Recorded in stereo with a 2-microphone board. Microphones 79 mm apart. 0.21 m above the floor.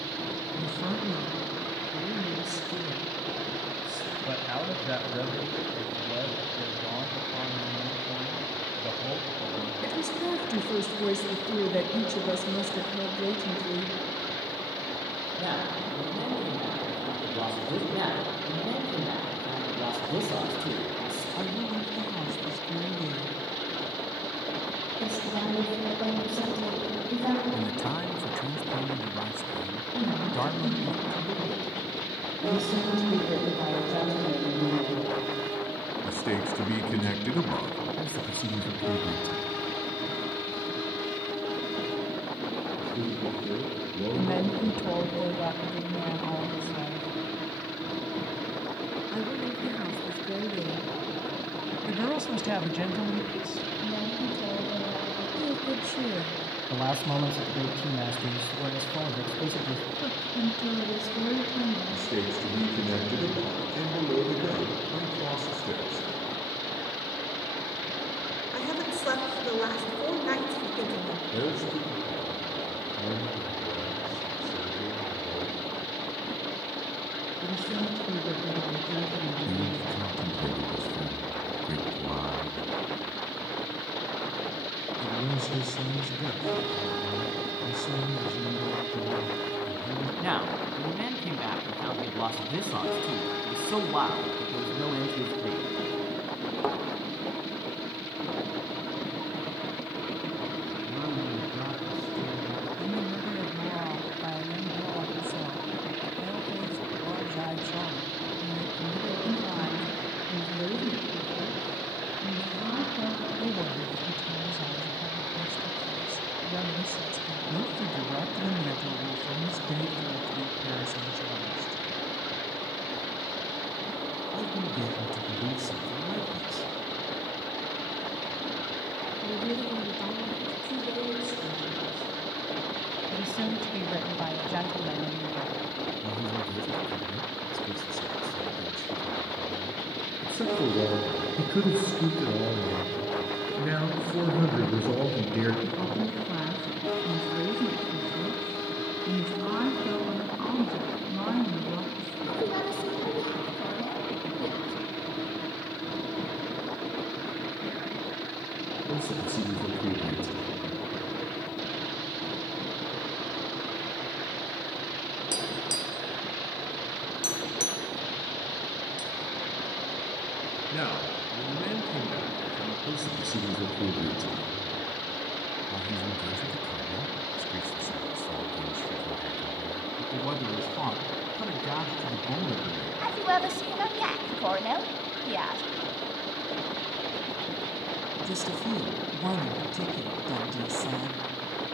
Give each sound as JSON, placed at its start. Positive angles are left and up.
{"t": 0.6, "sound": "a woman speaking", "side_deg": -40, "distance_m": 2.0}
{"t": 4.3, "sound": "a man speaking", "side_deg": -15, "distance_m": 1.7}
{"t": 9.8, "sound": "a woman speaking", "side_deg": 10, "distance_m": 3.0}
{"t": 15.4, "sound": "a man speaking", "side_deg": -75, "distance_m": 7.5}
{"t": 17.9, "sound": "a man speaking", "side_deg": -60, "distance_m": 6.0}
{"t": 21.4, "sound": "a woman speaking", "side_deg": 0, "distance_m": 1.8}
{"t": 25.0, "sound": "a woman speaking", "side_deg": -65, "distance_m": 9.0}
{"t": 27.5, "sound": "a man speaking", "side_deg": 30, "distance_m": 1.2}
{"t": 29.9, "sound": "a woman speaking", "side_deg": -75, "distance_m": 6.0}
{"t": 32.4, "sound": "a woman speaking", "side_deg": -55, "distance_m": 8.0}
{"t": 36.0, "sound": "a man speaking", "side_deg": 25, "distance_m": 1.8}
{"t": 38.0, "sound": "a man speaking", "side_deg": 20, "distance_m": 1.4}
{"t": 42.8, "sound": "a man speaking", "side_deg": -60, "distance_m": 4.5}
{"t": 44.1, "sound": "a woman speaking", "side_deg": 25, "distance_m": 1.3}
{"t": 49.1, "sound": "a woman speaking", "side_deg": -25, "distance_m": 2.0}
{"t": 51.9, "sound": "a woman speaking", "side_deg": -10, "distance_m": 1.1}
{"t": 53.8, "sound": "a woman speaking", "side_deg": 35, "distance_m": 6.0}
{"t": 55.4, "sound": "a woman speaking", "side_deg": -30, "distance_m": 1.1}
{"t": 56.7, "sound": "a man speaking", "side_deg": -20, "distance_m": 1.4}
{"t": 60.0, "sound": "a woman speaking", "side_deg": 45, "distance_m": 3.0}
{"t": 61.9, "sound": "a man speaking", "side_deg": -45, "distance_m": 4.5}
{"t": 68.5, "sound": "a woman speaking", "side_deg": 35, "distance_m": 3.5}
{"t": 71.3, "sound": "a man speaking", "side_deg": 50, "distance_m": 4.5}
{"t": 77.4, "sound": "a woman speaking", "side_deg": -5, "distance_m": 3.5}
{"t": 79.5, "sound": "a man speaking", "side_deg": -40, "distance_m": 1.8}
{"t": 85.0, "sound": "a man speaking", "side_deg": 5, "distance_m": 2.5}
{"t": 90.2, "sound": "a man speaking", "side_deg": -20, "distance_m": 2.0}
{"t": 96.6, "sound": "a thud", "side_deg": -5, "distance_m": 2.5}
{"t": 100.8, "sound": "a man speaking", "side_deg": -50, "distance_m": 2.0}
{"t": 102.8, "sound": "a woman speaking", "side_deg": -30, "distance_m": 1.1}
{"t": 108.9, "sound": "a woman speaking", "side_deg": -75, "distance_m": 4.5}
{"t": 113.4, "sound": "a woman speaking", "side_deg": -25, "distance_m": 1.3}
{"t": 117.5, "sound": "a woman speaking", "side_deg": -35, "distance_m": 1.2}
{"t": 124.3, "sound": "a man speaking", "side_deg": -50, "distance_m": 2.5}
{"t": 129.2, "sound": "a woman speaking", "side_deg": 10, "distance_m": 2.5}
{"t": 130.6, "sound": "a woman speaking", "side_deg": -70, "distance_m": 6.5}
{"t": 133.1, "sound": "a woman speaking", "side_deg": -15, "distance_m": 1.0}
{"t": 136.0, "sound": "a man speaking", "side_deg": 60, "distance_m": 2.0}
{"t": 140.2, "sound": "a man speaking", "side_deg": -20, "distance_m": 3.0}
{"t": 145.6, "sound": "a woman speaking", "side_deg": -10, "distance_m": 2.0}
{"t": 152.3, "sound": "a woman speaking", "side_deg": 70, "distance_m": 4.0}
{"t": 158.9, "sound": "a man speaking", "side_deg": 25, "distance_m": 4.0}
{"t": 165.3, "sound": "tapping", "side_deg": -75, "distance_m": 1.7}
{"t": 170.7, "sound": "a man speaking", "side_deg": 30, "distance_m": 3.0}
{"t": 172.9, "sound": "a man speaking", "side_deg": -65, "distance_m": 4.0}
{"t": 175.7, "sound": "a man speaking", "side_deg": 25, "distance_m": 1.3}
{"t": 180.0, "sound": "a man speaking", "side_deg": 15, "distance_m": 2.0}
{"t": 183.0, "sound": "a woman speaking", "side_deg": -10, "distance_m": 1.1}
{"t": 188.2, "sound": "a woman speaking", "side_deg": -40, "distance_m": 1.8}